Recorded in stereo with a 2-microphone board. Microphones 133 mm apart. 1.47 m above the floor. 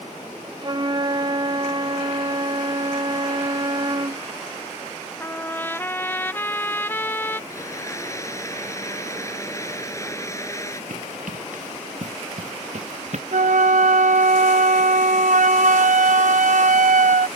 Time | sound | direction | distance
0.6 | a flute | 35° right (ahead or behind) | ?
5.2 | a trumpet | 15° left (ahead or behind) | ?
7.5 | a blender | 25° left (ahead or behind) | ?
10.9 | running footsteps | 80° right | ?
13.3 | a flute | 70° right (ahead or behind) | ?